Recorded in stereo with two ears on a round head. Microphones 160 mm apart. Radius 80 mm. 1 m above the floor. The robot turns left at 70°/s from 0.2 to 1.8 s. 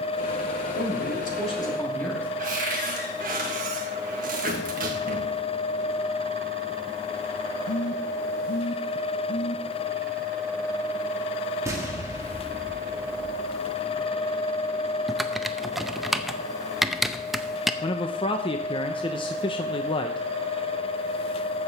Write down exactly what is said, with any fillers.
Oh, nee, het voorzitter van hier. When of a frothy appearance, it is sufficiently light.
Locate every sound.
0.8 s a man speaking: 85° left, 2.5 m; by 2.3 s 10° left, 2.5 m
2.4 s a cupboard door: 50° right (ahead or behind), 1.6 m
7.7 s a phone buzzing: 50° left (ahead or behind), 0.7 m
11.7 s an explosion: 15° right (ahead or behind), 1.7 m
15.1 s typing on a keyboard: centre (ahead or behind), 0.6 m
17.8 s a man speaking: 30° left (ahead or behind), 0.6 m